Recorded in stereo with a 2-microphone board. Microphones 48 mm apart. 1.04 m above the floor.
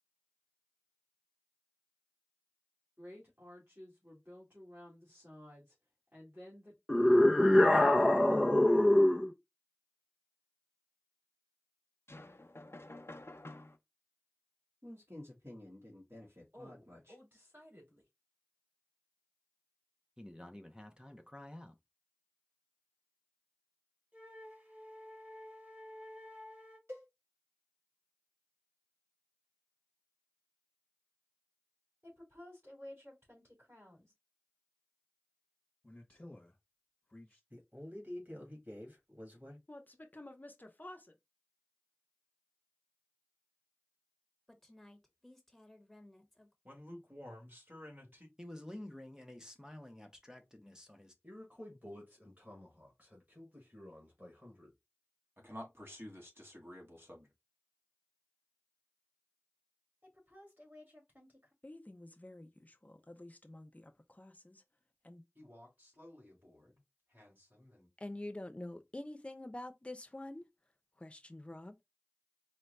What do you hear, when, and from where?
3.0 s a woman speaking: 60° right (ahead or behind), 2 m
6.9 s a scream: 15° right (ahead or behind), 0.5 m
12.1 s knocking: 65° left (ahead or behind), 0.5 m
14.8 s a man speaking: 80° right, 1.2 m
16.5 s a woman speaking: 55° right (ahead or behind), 3 m
20.2 s a man speaking: 20° right (ahead or behind), 0.7 m
24.1 s a flute: 30° right (ahead or behind), 1.3 m
26.9 s a cowbell: 75° right (ahead or behind), 2.5 m
32.0 s a woman speaking: 70° right (ahead or behind), 3 m
35.8 s a man speaking: 25° left (ahead or behind), 1.0 m
37.5 s a man speaking: 45° right (ahead or behind), 2.5 m
39.7 s a woman speaking: 40° left (ahead or behind), 0.9 m
44.5 s a woman speaking: 5° left (ahead or behind), 1.1 m
46.6 s a man speaking: 50° right (ahead or behind), 1.8 m
48.4 s a man speaking: 15° right (ahead or behind), 0.9 m
51.2 s a man speaking: 40° right (ahead or behind), 1.6 m
55.4 s a man speaking: 60° right (ahead or behind), 1.4 m
60.0 s a woman speaking: 50° right (ahead or behind), 2 m
61.6 s a woman speaking: 35° left (ahead or behind), 0.6 m
65.3 s a man speaking: 55° right (ahead or behind), 3 m
68.0 s a woman speaking: 25° left (ahead or behind), 0.5 m